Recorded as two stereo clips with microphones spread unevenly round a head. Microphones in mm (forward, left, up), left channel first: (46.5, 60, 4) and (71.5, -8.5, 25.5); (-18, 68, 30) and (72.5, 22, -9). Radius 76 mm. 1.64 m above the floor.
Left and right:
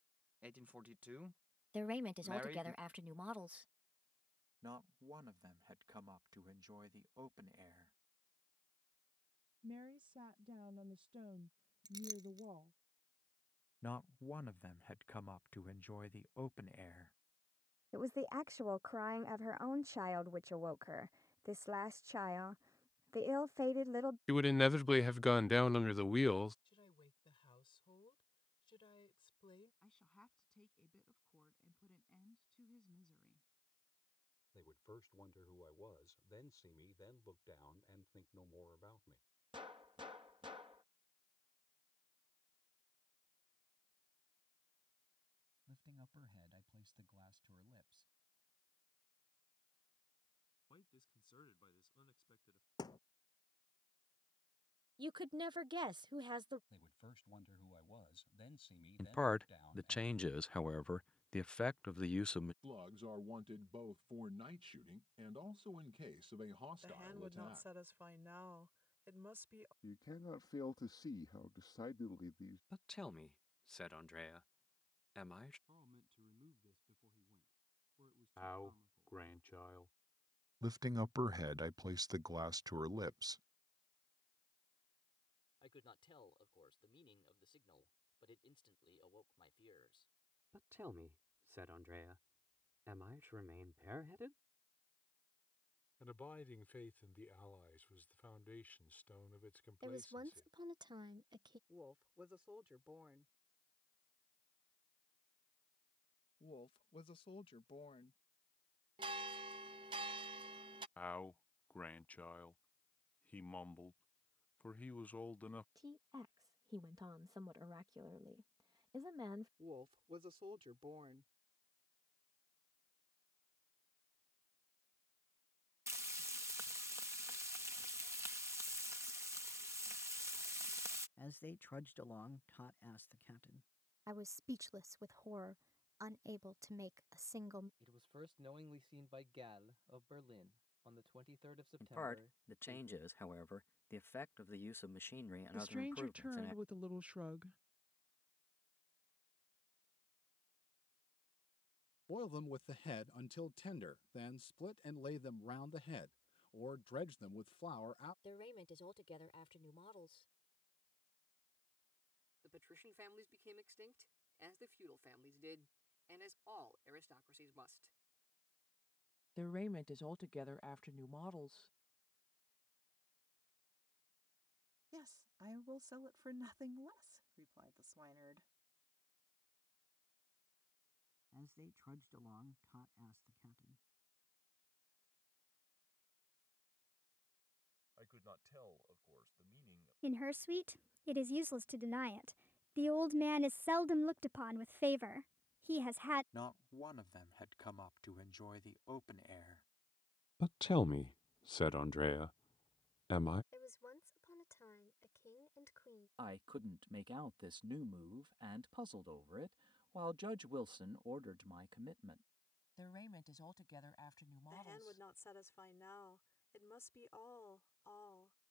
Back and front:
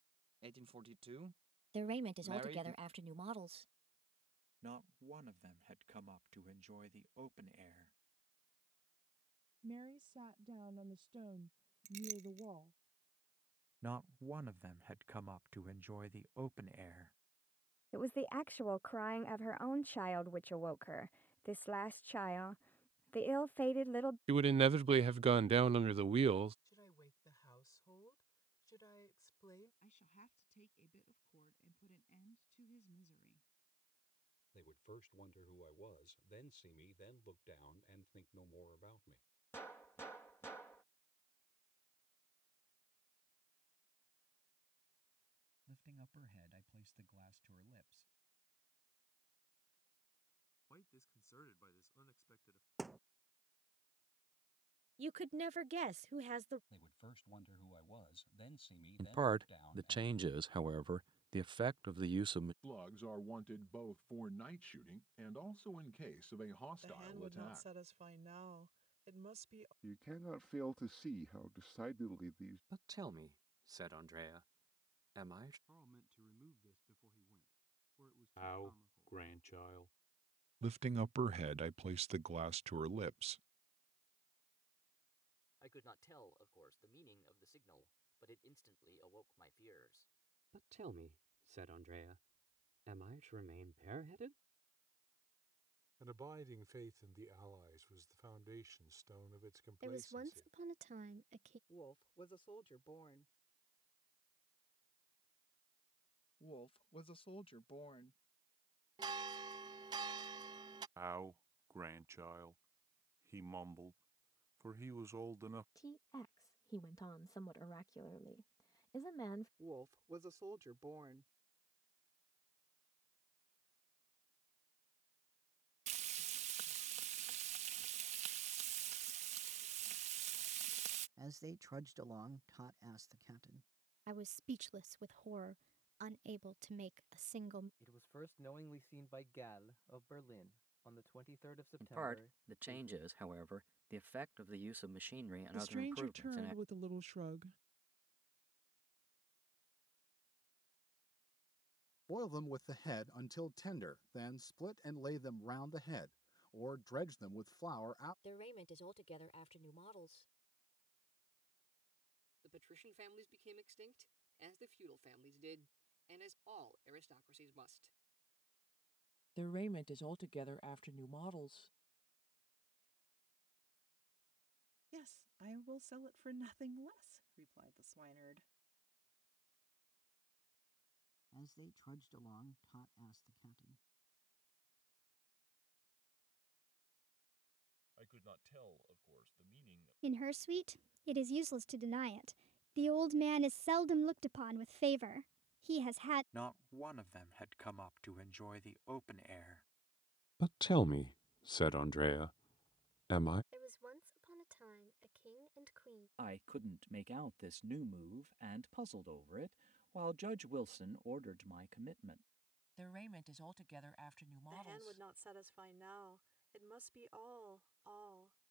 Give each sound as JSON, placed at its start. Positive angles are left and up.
{"t": 0.4, "sound": "a man speaking", "azimuth_deg": 0}
{"t": 1.7, "sound": "a woman speaking", "azimuth_deg": 0}
{"t": 4.6, "sound": "a man speaking", "azimuth_deg": -40}
{"t": 9.6, "sound": "a woman speaking", "azimuth_deg": -85}
{"t": 11.8, "sound": "a clink", "azimuth_deg": -45}
{"t": 13.8, "sound": "a man speaking", "azimuth_deg": 45}
{"t": 17.9, "sound": "a woman speaking", "azimuth_deg": -135}
{"t": 24.3, "sound": "a man speaking", "azimuth_deg": 10}
{"t": 26.6, "sound": "a woman speaking", "azimuth_deg": 100}
{"t": 29.8, "sound": "a woman speaking", "azimuth_deg": -165}
{"t": 34.5, "sound": "a man speaking", "azimuth_deg": 180}
{"t": 39.5, "sound": "a gunshot", "azimuth_deg": -130}
{"t": 45.7, "sound": "a man speaking", "azimuth_deg": -65}
{"t": 50.7, "sound": "a man speaking", "azimuth_deg": 95}
{"t": 52.8, "sound": "a thud", "azimuth_deg": 75}
{"t": 55.0, "sound": "a woman speaking", "azimuth_deg": -50}
{"t": 56.7, "sound": "a man speaking", "azimuth_deg": 130}
{"t": 59.0, "sound": "a man speaking", "azimuth_deg": 25}
{"t": 62.6, "sound": "a man speaking", "azimuth_deg": -125}
{"t": 66.8, "sound": "a woman speaking", "azimuth_deg": -10}
{"t": 69.8, "sound": "a man speaking", "azimuth_deg": 75}
{"t": 72.7, "sound": "a man speaking", "azimuth_deg": 25}
{"t": 75.7, "sound": "a man speaking", "azimuth_deg": -110}
{"t": 78.4, "sound": "a man speaking", "azimuth_deg": -165}
{"t": 80.6, "sound": "a man speaking", "azimuth_deg": -30}
{"t": 85.6, "sound": "a man speaking", "azimuth_deg": 100}
{"t": 90.5, "sound": "a man speaking", "azimuth_deg": -20}
{"t": 96.0, "sound": "a man speaking", "azimuth_deg": 35}
{"t": 99.8, "sound": "a woman speaking", "azimuth_deg": -50}
{"t": 101.7, "sound": "a woman speaking", "azimuth_deg": -150}
{"t": 106.4, "sound": "a woman speaking", "azimuth_deg": 135}
{"t": 109.0, "sound": "a bell", "azimuth_deg": -95}
{"t": 111.0, "sound": "a man speaking", "azimuth_deg": 35}
{"t": 115.8, "sound": "a woman speaking", "azimuth_deg": -140}
{"t": 119.6, "sound": "a woman speaking", "azimuth_deg": -105}
{"t": 125.9, "sound": "frying", "azimuth_deg": -25}
{"t": 131.2, "sound": "a man speaking", "azimuth_deg": 40}
{"t": 134.1, "sound": "a woman speaking", "azimuth_deg": -25}
{"t": 137.8, "sound": "a man speaking", "azimuth_deg": -130}
{"t": 141.8, "sound": "a man speaking", "azimuth_deg": 50}
{"t": 145.5, "sound": "a woman speaking", "azimuth_deg": -30}
{"t": 152.1, "sound": "a man speaking", "azimuth_deg": 120}
{"t": 158.2, "sound": "a woman speaking", "azimuth_deg": 140}
{"t": 162.4, "sound": "a man speaking", "azimuth_deg": -15}
{"t": 169.4, "sound": "a woman speaking", "azimuth_deg": -160}
{"t": 174.9, "sound": "a woman speaking", "azimuth_deg": -40}
{"t": 181.3, "sound": "a man speaking", "azimuth_deg": -145}
{"t": 188.0, "sound": "a man speaking", "azimuth_deg": -30}
{"t": 190.0, "sound": "a woman speaking", "azimuth_deg": -5}
{"t": 196.3, "sound": "a man speaking", "azimuth_deg": 80}
{"t": 200.4, "sound": "a man speaking", "azimuth_deg": 170}
{"t": 203.5, "sound": "a woman speaking", "azimuth_deg": 50}
{"t": 206.2, "sound": "a man speaking", "azimuth_deg": -70}
{"t": 212.8, "sound": "a woman speaking", "azimuth_deg": 70}
{"t": 214.5, "sound": "a woman speaking", "azimuth_deg": 50}